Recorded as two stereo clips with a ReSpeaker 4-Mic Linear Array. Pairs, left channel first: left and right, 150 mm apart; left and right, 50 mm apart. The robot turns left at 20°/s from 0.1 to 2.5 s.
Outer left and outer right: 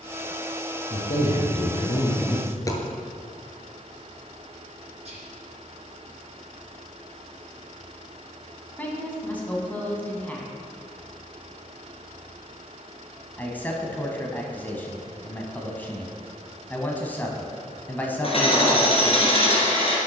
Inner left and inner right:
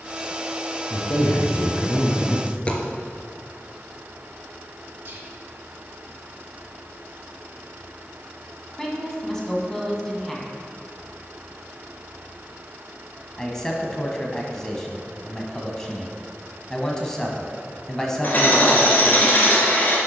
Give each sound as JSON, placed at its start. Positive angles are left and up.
{"t": 0.9, "sound": "a man speaking", "side_deg": 55, "distance_m": 2.5}
{"t": 2.5, "sound": "a dropped coin", "side_deg": 25, "distance_m": 1.2}
{"t": 5.0, "sound": "whispering", "side_deg": -50, "distance_m": 3.0}
{"t": 8.8, "sound": "a woman speaking", "side_deg": 10, "distance_m": 1.7}
{"t": 13.4, "sound": "a man speaking", "side_deg": 15, "distance_m": 1.1}
{"t": 18.2, "sound": "hammering", "side_deg": 45, "distance_m": 2.0}